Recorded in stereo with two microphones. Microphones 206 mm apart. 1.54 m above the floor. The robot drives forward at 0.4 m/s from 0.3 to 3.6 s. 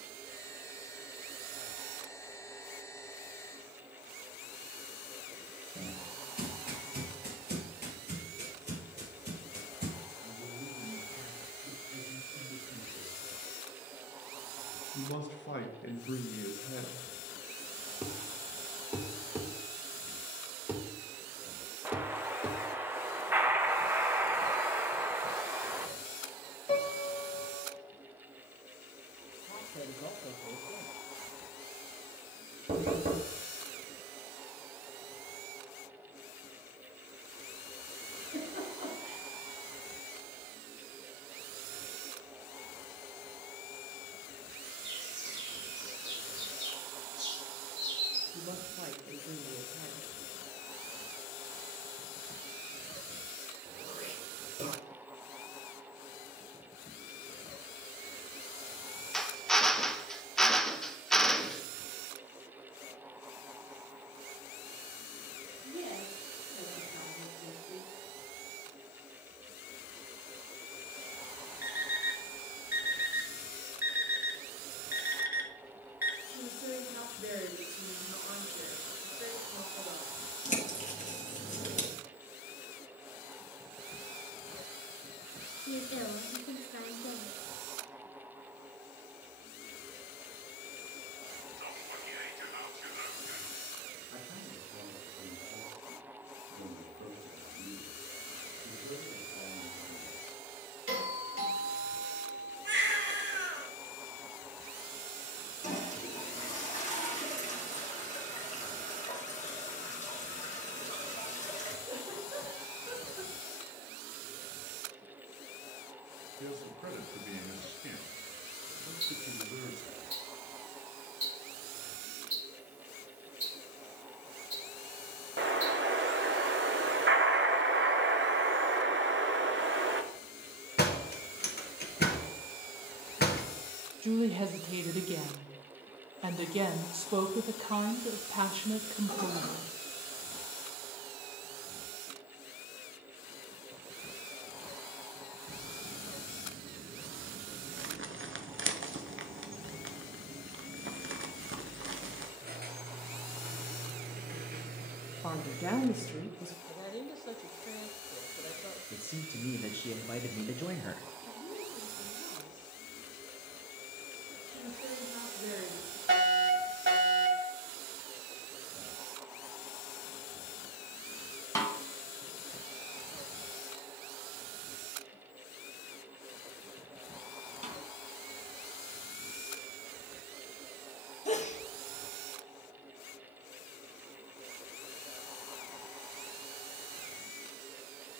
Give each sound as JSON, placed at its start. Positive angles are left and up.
{"t": 5.8, "sound": "footsteps", "side_deg": -40, "distance_m": 2.5}
{"t": 10.2, "sound": "a man speaking", "side_deg": -70, "distance_m": 3.5}
{"t": 14.9, "sound": "a man speaking", "side_deg": 60, "distance_m": 1.1}
{"t": 18.0, "sound": "a thud", "side_deg": -10, "distance_m": 0.8}
{"t": 21.9, "sound": "an explosion", "side_deg": -10, "distance_m": 0.7}
{"t": 26.7, "sound": "a piano", "side_deg": 25, "distance_m": 0.9}
{"t": 29.5, "sound": "a man speaking", "side_deg": 35, "distance_m": 0.8}
{"t": 32.7, "sound": "knocking", "side_deg": -40, "distance_m": 1.7}
{"t": 38.0, "sound": "a giggle", "side_deg": -85, "distance_m": 4.5}
{"t": 44.8, "sound": "a bird", "side_deg": -65, "distance_m": 4.5}
{"t": 48.3, "sound": "a man speaking", "side_deg": -40, "distance_m": 0.9}
{"t": 53.6, "sound": "throat clearing", "side_deg": -40, "distance_m": 1.8}
{"t": 59.1, "sound": "a drill", "side_deg": 0, "distance_m": 0.6}
{"t": 65.6, "sound": "a woman speaking", "side_deg": -80, "distance_m": 4.5}
{"t": 71.6, "sound": "an alarm clock", "side_deg": 50, "distance_m": 1.2}
{"t": 76.3, "sound": "a woman speaking", "side_deg": -85, "distance_m": 3.0}
{"t": 80.5, "sound": "a bird", "side_deg": 35, "distance_m": 1.4}
{"t": 85.7, "sound": "a woman speaking", "side_deg": 75, "distance_m": 0.7}
{"t": 91.6, "sound": "whispering", "side_deg": -55, "distance_m": 1.0}
{"t": 94.1, "sound": "a man speaking", "side_deg": -85, "distance_m": 2.0}
{"t": 100.9, "sound": "a doorbell", "side_deg": -85, "distance_m": 3.0}
{"t": 102.7, "sound": "a baby crying", "side_deg": -60, "distance_m": 1.4}
{"t": 105.6, "sound": "a toilet flushing", "side_deg": 35, "distance_m": 1.6}
{"t": 111.8, "sound": "a giggle", "side_deg": -25, "distance_m": 2.5}
{"t": 116.4, "sound": "a man speaking", "side_deg": -65, "distance_m": 1.1}
{"t": 119.0, "sound": "ticking", "side_deg": -75, "distance_m": 4.5}
{"t": 125.4, "sound": "an explosion", "side_deg": -65, "distance_m": 0.6}
{"t": 130.8, "sound": "a door slam", "side_deg": 50, "distance_m": 1.0}
{"t": 134.0, "sound": "a woman speaking", "side_deg": -30, "distance_m": 0.7}
{"t": 139.1, "sound": "dishes clattering", "side_deg": -75, "distance_m": 2.5}
{"t": 145.5, "sound": "crumpling", "side_deg": -75, "distance_m": 0.6}
{"t": 152.4, "sound": "a squeak", "side_deg": -50, "distance_m": 0.7}
{"t": 155.2, "sound": "a woman speaking", "side_deg": 10, "distance_m": 0.7}
{"t": 156.7, "sound": "a woman speaking", "side_deg": 20, "distance_m": 0.7}
{"t": 158.9, "sound": "a man speaking", "side_deg": 10, "distance_m": 0.5}
{"t": 161.2, "sound": "a woman speaking", "side_deg": 40, "distance_m": 1.2}
{"t": 164.5, "sound": "a woman speaking", "side_deg": -75, "distance_m": 1.1}
{"t": 166.1, "sound": "a fire alarm", "side_deg": -65, "distance_m": 2.5}
{"t": 171.6, "sound": "a snare drum", "side_deg": 15, "distance_m": 0.9}
{"t": 177.6, "sound": "a snare drum", "side_deg": -35, "distance_m": 1.0}
{"t": 181.2, "sound": "a sneeze", "side_deg": 35, "distance_m": 0.8}